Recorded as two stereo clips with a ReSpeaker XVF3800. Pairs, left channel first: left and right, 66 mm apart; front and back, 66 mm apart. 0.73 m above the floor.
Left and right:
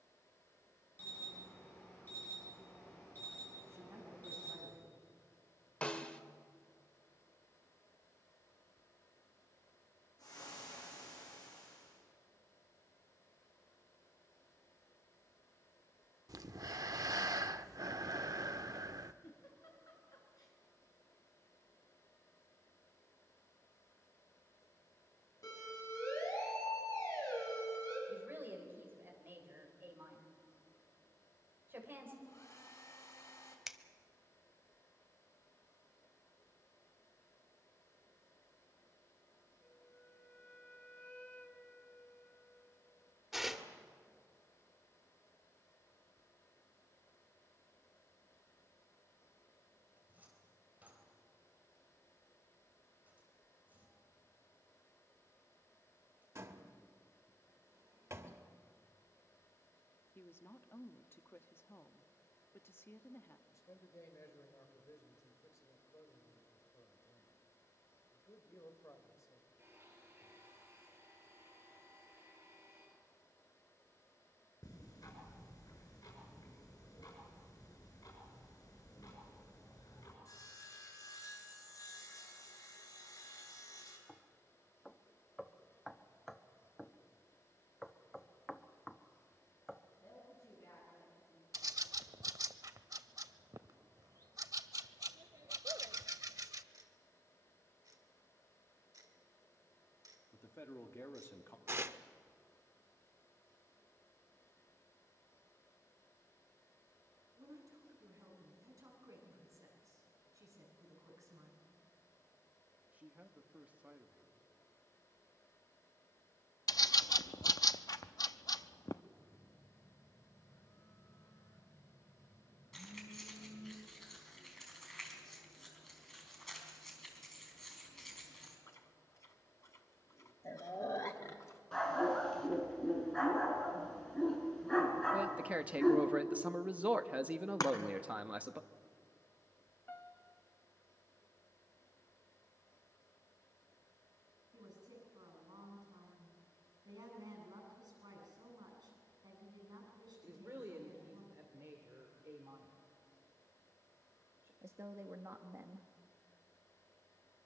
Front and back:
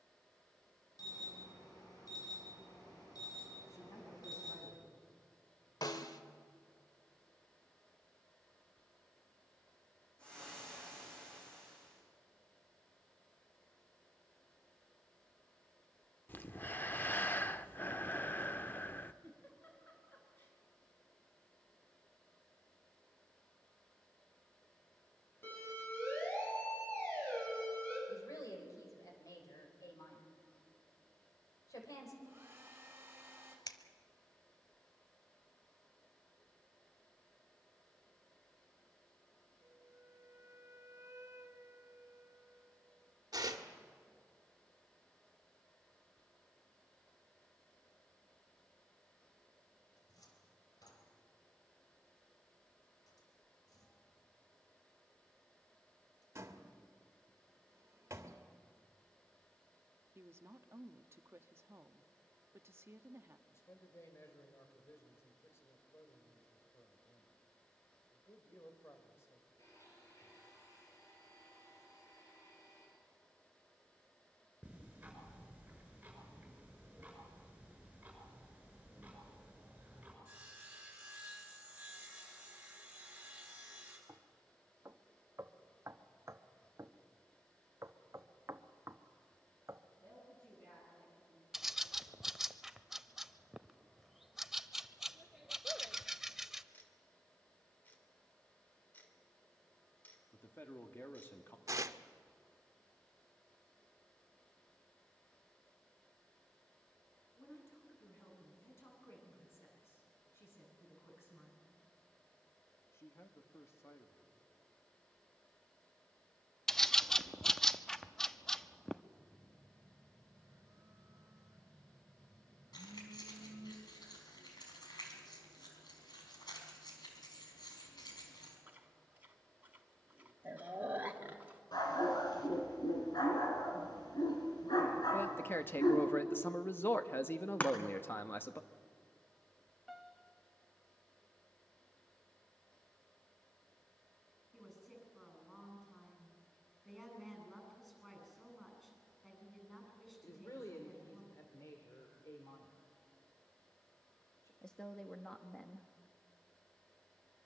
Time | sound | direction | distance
1.0 | an alarm | 30° left | 8.5 m
3.7 | a man speaking | 40° right | 5.5 m
5.8 | a snare drum | 15° left | 1.2 m
10.2 | frying | 75° left | 6.5 m
16.3 | breathing | 60° right | 0.7 m
19.2 | a giggle | 60° left | 4 m
25.4 | a siren | 60° left | 6.5 m
28.1 | a woman speaking | 35° right | 4 m
32.2 | a hair dryer | 120° left | 3.5 m
33.7 | scissors | 5° right | 1.1 m
39.6 | a flute | 155° left | 0.9 m
43.3 | tearing paper | 175° right | 1.6 m
50.0 | a cupboard door | 25° right | 4 m
56.4 | a door slam | 135° right | 1.6 m
60.1 | a woman speaking | 135° left | 0.8 m
63.5 | a man speaking | 50° left | 3 m
69.6 | a blender | 40° right | 7.5 m
74.6 | ticking | 110° left | 6 m
80.2 | sawing | 105° left | 6 m
84.1 | knocking | 175° left | 0.9 m
90.0 | a woman speaking | 55° left | 9.5 m
91.5 | a bird | 95° right | 0.7 m
96.7 | ticking | 65° right | 2.5 m
100.3 | a man speaking | 50° left | 1.6 m
101.7 | tearing paper | 140° right | 0.7 m
107.4 | a woman speaking | 55° right | 7 m
112.9 | a man speaking | 30° right | 1.4 m
116.7 | a bird | 80° left | 0.5 m
119.2 | a phone buzzing | 135° left | 3 m
122.7 | keys jangling | 5° left | 4 m
128.7 | chewing | 120° left | 1.4 m
131.7 | a dog barking | 10° left | 3.5 m
135.1 | a man speaking | 35° right | 0.9 m
137.6 | chopping | 70° left | 1.9 m
139.9 | a piano | 90° left | 0.8 m
144.5 | a woman speaking | 85° right | 9 m
150.2 | a woman speaking | 45° right | 1.9 m
154.6 | a woman speaking | 75° right | 0.9 m